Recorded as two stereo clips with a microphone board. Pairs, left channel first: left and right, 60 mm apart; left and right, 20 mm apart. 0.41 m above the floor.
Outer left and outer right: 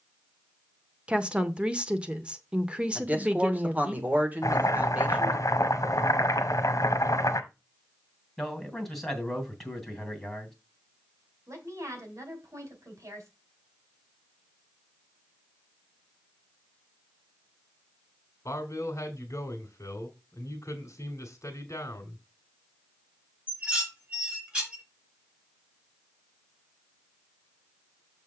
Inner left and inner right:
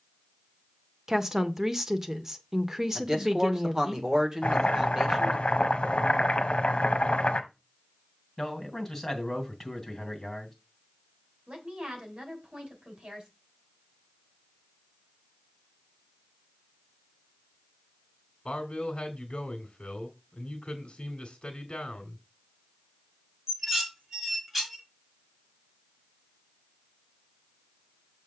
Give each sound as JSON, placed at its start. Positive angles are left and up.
{"t": 1.1, "sound": "a woman speaking", "side_deg": -20, "distance_m": 0.9}
{"t": 3.0, "sound": "a man speaking", "side_deg": -25, "distance_m": 1.5}
{"t": 4.4, "sound": "boiling", "side_deg": 65, "distance_m": 1.2}
{"t": 8.4, "sound": "a man speaking", "side_deg": 0, "distance_m": 2.5}
{"t": 11.5, "sound": "a woman speaking", "side_deg": -60, "distance_m": 3.0}
{"t": 18.4, "sound": "a man speaking", "side_deg": 50, "distance_m": 2.0}
{"t": 23.5, "sound": "dishes clattering", "side_deg": -20, "distance_m": 3.0}